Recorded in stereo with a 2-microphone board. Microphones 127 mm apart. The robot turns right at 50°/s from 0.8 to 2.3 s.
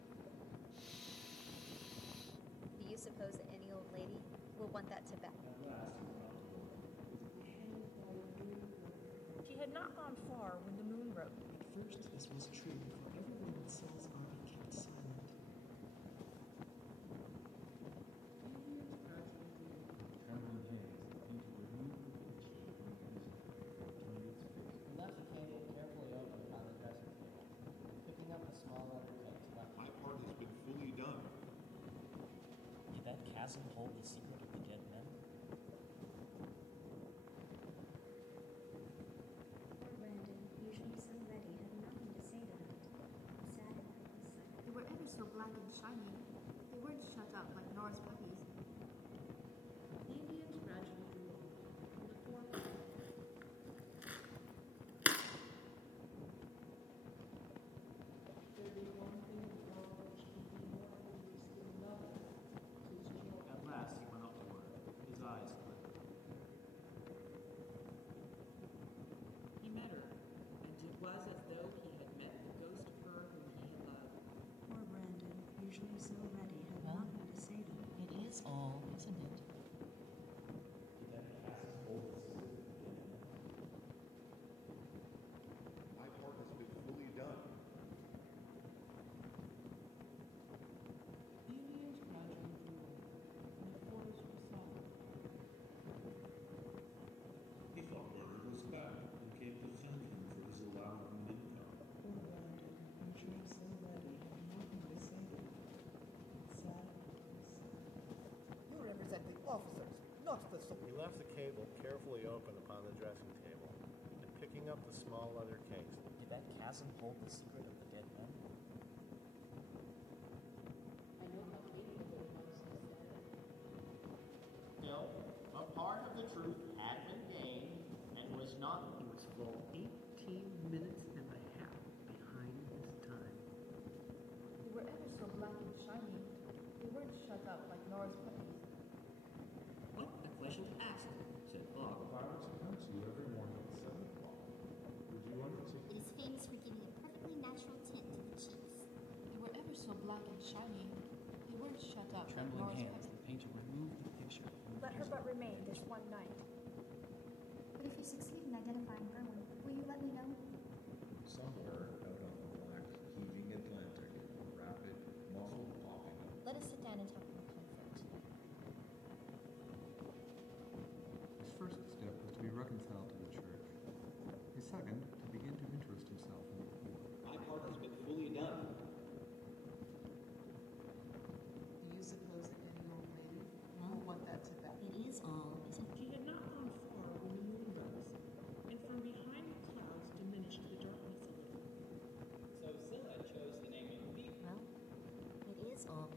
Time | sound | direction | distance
2.8 | a woman speaking | centre (ahead or behind) | 1.0 m
5.4 | a man speaking | 55° right (ahead or behind) | 4 m
7.3 | a woman speaking | 70° right (ahead or behind) | 7 m
9.4 | a woman speaking | 15° left (ahead or behind) | 1.3 m
11.5 | a woman speaking | 70° left (ahead or behind) | 4.5 m
18.4 | a woman speaking | 25° right (ahead or behind) | 4.5 m
20.0 | a man speaking | 40° right (ahead or behind) | 2.5 m
24.9 | a man speaking | 40° right (ahead or behind) | 2.5 m
29.8 | a man speaking | 65° left (ahead or behind) | 3 m
32.9 | a man speaking | 55° right (ahead or behind) | 1.6 m
39.8 | a woman speaking | 5° right (ahead or behind) | 5.5 m
44.7 | a woman speaking | 20° right (ahead or behind) | 2.5 m
50.1 | a woman speaking | 5° right (ahead or behind) | 5.5 m
52.5 | crumpling | 10° right (ahead or behind) | 2.5 m
58.4 | a woman speaking | 40° left (ahead or behind) | 4.5 m
63.5 | a man speaking | 5° left (ahead or behind) | 4 m
69.6 | a woman speaking | 55° left (ahead or behind) | 3.5 m
74.7 | a woman speaking | 5° right (ahead or behind) | 3 m
76.8 | a woman speaking | 55° right (ahead or behind) | 1.5 m
81.0 | a man speaking | 55° right (ahead or behind) | 7.5 m
85.9 | a man speaking | 25° left (ahead or behind) | 5.5 m
91.5 | a woman speaking | 60° right (ahead or behind) | 2.5 m
97.8 | a man speaking | 70° right (ahead or behind) | 6 m
102.0 | a woman speaking | 50° left (ahead or behind) | 6 m
108.7 | a man speaking | 40° right (ahead or behind) | 1.2 m
110.9 | a man speaking | 20° right (ahead or behind) | 0.9 m
116.2 | a man speaking | 35° right (ahead or behind) | 1.4 m
121.2 | a woman speaking | 30° left (ahead or behind) | 8 m
124.8 | a man speaking | 40° right (ahead or behind) | 3 m
129.0 | a man speaking | 10° right (ahead or behind) | 3.5 m
134.7 | a woman speaking | 20° right (ahead or behind) | 1.9 m
140.0 | a man speaking | 70° left (ahead or behind) | 3.5 m
142.1 | a man speaking | 35° left (ahead or behind) | 5.5 m
145.9 | a woman speaking | 35° left (ahead or behind) | 2.5 m
149.3 | a woman speaking | 60° right (ahead or behind) | 1.9 m
152.1 | a man speaking | 55° left (ahead or behind) | 2 m
154.8 | a woman speaking | 15° right (ahead or behind) | 1.3 m
157.8 | a woman speaking | 25° left (ahead or behind) | 2.5 m
161.1 | a man speaking | 30° left (ahead or behind) | 4.5 m
166.4 | a woman speaking | 40° right (ahead or behind) | 1.4 m
171.4 | a man speaking | 5° right (ahead or behind) | 2.5 m
177.2 | a man speaking | 50° left (ahead or behind) | 9 m
181.8 | a woman speaking | 30° left (ahead or behind) | 3 m
183.7 | a woman speaking | 50° left (ahead or behind) | 3.5 m
186.0 | a woman speaking | 70° left (ahead or behind) | 4 m
192.6 | a man speaking | 75° left (ahead or behind) | 5.5 m
194.4 | a woman speaking | 15° left (ahead or behind) | 0.9 m